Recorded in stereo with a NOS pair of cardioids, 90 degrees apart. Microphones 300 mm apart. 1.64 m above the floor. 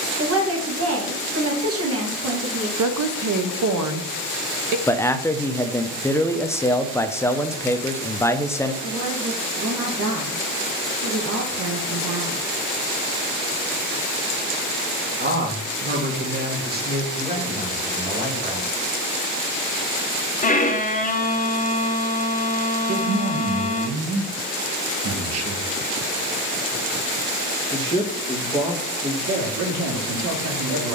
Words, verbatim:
The weather today, from a fisherman's point of view. Douglas Haig Horn. But after he had been bitterly assailed by Selwyn's papers and by his sen- The word was, will not die. We all perish in battle. Ah, murmured the man who sneered to recognize him in the light round. Good morning. The ship is brought in there. Bring Hamilton. Tell Captain Edward.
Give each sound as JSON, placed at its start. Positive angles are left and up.
{"t": 0.2, "sound": "a woman speaking", "azimuth_deg": -50, "distance_m": 3.0}
{"t": 2.8, "sound": "a woman speaking", "azimuth_deg": -70, "distance_m": 1.1}
{"t": 4.9, "sound": "a man speaking", "azimuth_deg": 10, "distance_m": 1.0}
{"t": 8.8, "sound": "a woman speaking", "azimuth_deg": -65, "distance_m": 2.0}
{"t": 15.2, "sound": "a man speaking", "azimuth_deg": -30, "distance_m": 3.0}
{"t": 17.1, "sound": "a man speaking", "azimuth_deg": -20, "distance_m": 3.5}
{"t": 20.4, "sound": "a violin", "azimuth_deg": 25, "distance_m": 1.2}
{"t": 22.9, "sound": "a man speaking", "azimuth_deg": -55, "distance_m": 1.6}
{"t": 27.7, "sound": "a man speaking", "azimuth_deg": -15, "distance_m": 2.0}
{"t": 29.2, "sound": "a man speaking", "azimuth_deg": -65, "distance_m": 3.5}